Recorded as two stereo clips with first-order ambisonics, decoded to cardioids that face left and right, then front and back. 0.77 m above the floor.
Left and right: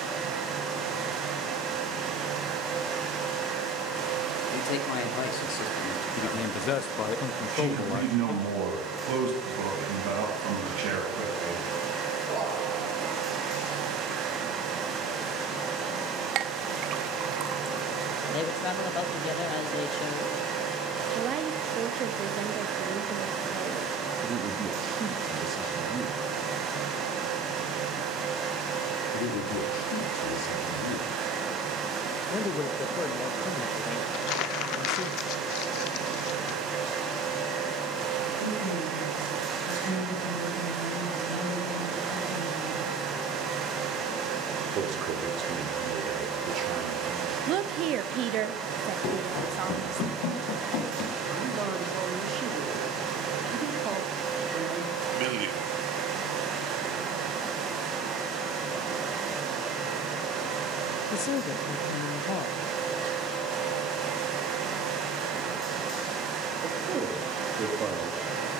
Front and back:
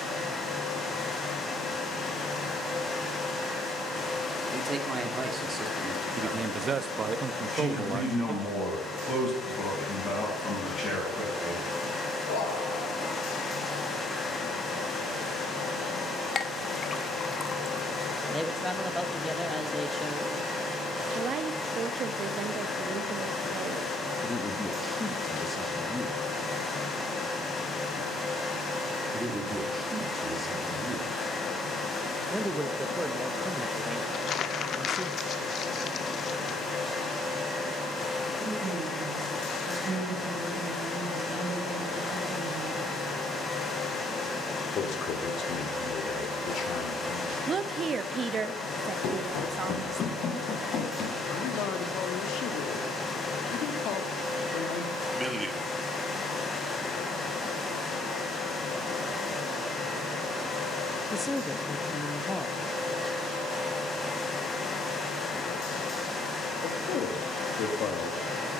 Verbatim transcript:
Take my advice and system. You're not being possessed by uncontrollable life. No more. Closed the book and got up from the chair quickly. They would travel about together as they chose. Why is social presenter solution of power? It would be a key to this idea. It would be a key to this idea. Wendy would have preferred more permanent arrangement. Look here, Peter, said Peter dishonestly. Billy. The servant went in the hall. Good fun.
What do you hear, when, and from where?
4.5 s a man speaking: 110° left, 1.8 m
6.2 s a man speaking: 125° left, 0.6 m
7.5 s a man speaking: 70° right, 4 m
12.2 s laughter: 30° right, 4.5 m
16.4 s a clink: 60° right, 0.8 m
18.3 s a man speaking: 90° left, 0.8 m
21.1 s a woman speaking: 135° right, 0.6 m
24.2 s a man speaking: 70° right, 1.0 m
29.1 s a man speaking: 100° left, 2 m
32.3 s a man speaking: 100° left, 0.7 m
34.1 s crumpling: 60° left, 0.5 m
38.4 s a woman speaking: 110° right, 5 m
44.7 s a man speaking: 45° right, 1.9 m
47.5 s a woman speaking: 115° right, 0.7 m
49.0 s running footsteps: 45° left, 4.5 m; by 51.2 s 55° left, 5.5 m
51.3 s a man speaking: 35° right, 1.7 m
55.1 s a man speaking: 95° right, 1.2 m
61.1 s a woman speaking: 80° left, 0.6 m
66.6 s a man speaking: 35° right, 1.2 m